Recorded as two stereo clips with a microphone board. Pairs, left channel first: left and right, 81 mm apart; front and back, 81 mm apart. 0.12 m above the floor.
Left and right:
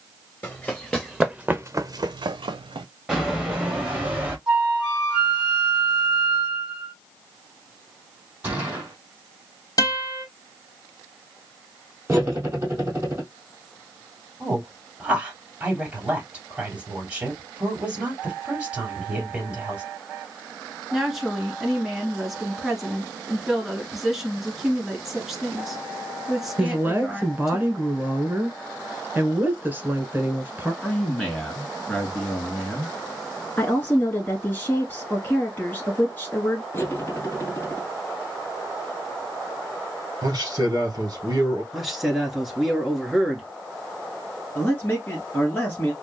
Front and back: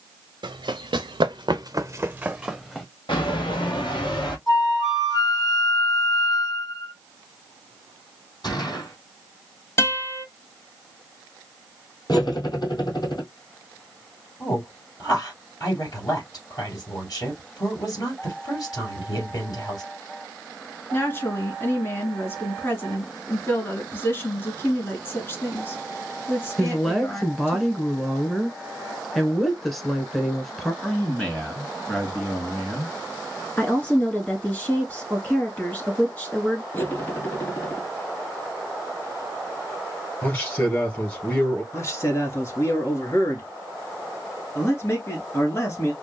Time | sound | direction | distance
0.4 | running footsteps | 160° left | 0.9 m
3.1 | footsteps | 5° right | 1.8 m
4.5 | a flute | 15° right | 3 m
8.4 | a gunshot | 25° right | 2.5 m
9.8 | a guitar | 55° left | 1.3 m
12.1 | cutlery clinking | 30° right | 2.5 m
14.4 | a woman speaking | 20° right | 2.5 m
20.9 | a woman speaking | 5° right | 1.2 m
26.6 | a woman speaking | 85° right | 1.1 m
30.8 | a man speaking | 40° left | 1.4 m
33.6 | a woman speaking | 50° left | 1.2 m
36.7 | cutlery clinking | 50° left | 1.2 m
40.2 | a man speaking | 55° right | 2.5 m
41.7 | a man speaking | straight ahead | 1.4 m
44.5 | a man speaking | 35° left | 1.4 m